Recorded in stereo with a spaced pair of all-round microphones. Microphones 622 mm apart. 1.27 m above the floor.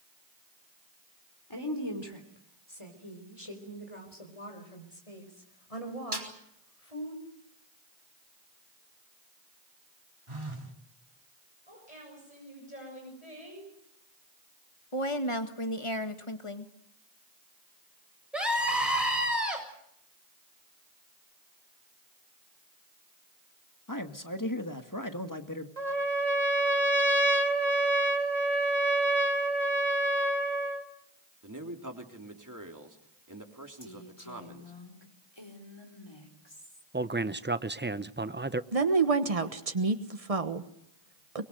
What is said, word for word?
An Indian trip, said he, shaking the drops of water from his face. On a walk, food. Oh, Allison, you darling thing. Boy and mount were in the air in a twinkling. I am sorry to hear that, for I don't like bitter... The New Republican materials in the persons of the Commons. In the mix. Old Grannis dropped his hands upon either. Then they went out to meet the foe.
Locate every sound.
1.5 s a woman speaking: 35° left (ahead or behind), 3.5 m; by 7.1 s 70° left (ahead or behind), 6 m
6.1 s a snare drum: 40° right (ahead or behind), 4 m
10.3 s a phone buzzing: 50° right (ahead or behind), 3 m
11.7 s a woman speaking: 50° left (ahead or behind), 7 m
14.9 s a woman speaking: 50° left (ahead or behind), 1.8 m
18.3 s a scream: centre (ahead or behind), 7.5 m
23.9 s a man speaking: 30° left (ahead or behind), 1.8 m
25.8 s a trumpet: 70° right (ahead or behind), 2.5 m
31.4 s a man speaking: 30° right (ahead or behind), 3 m
33.8 s a woman speaking: 40° left (ahead or behind), 4.5 m
36.9 s a man speaking: 15° right (ahead or behind), 0.8 m
38.7 s a woman speaking: 65° right (ahead or behind), 1.4 m